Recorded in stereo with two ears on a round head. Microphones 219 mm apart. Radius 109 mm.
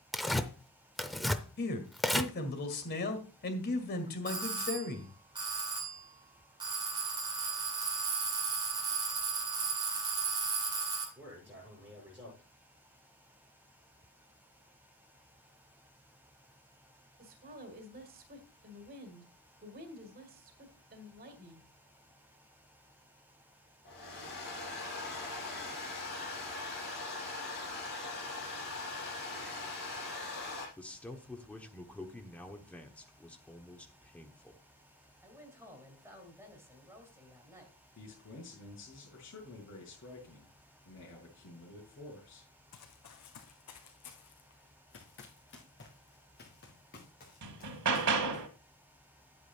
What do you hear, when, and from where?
0.1 s tearing paper: centre (ahead or behind), 0.6 m
1.6 s a man speaking: 40° left (ahead or behind), 2 m
4.2 s a doorbell: 20° right (ahead or behind), 2.5 m
11.2 s a man speaking: 5° right (ahead or behind), 9 m
17.2 s a woman speaking: 40° right (ahead or behind), 1.6 m
23.9 s a hair dryer: 45° left (ahead or behind), 6 m
30.8 s a man speaking: 5° left (ahead or behind), 1.1 m
35.2 s a man speaking: 10° right (ahead or behind), 2.5 m
38.0 s a man speaking: 55° left (ahead or behind), 4 m
42.7 s running footsteps: 80° left, 2 m; by 48.4 s 35° left (ahead or behind), 5 m
47.4 s hammering: 80° right, 1.4 m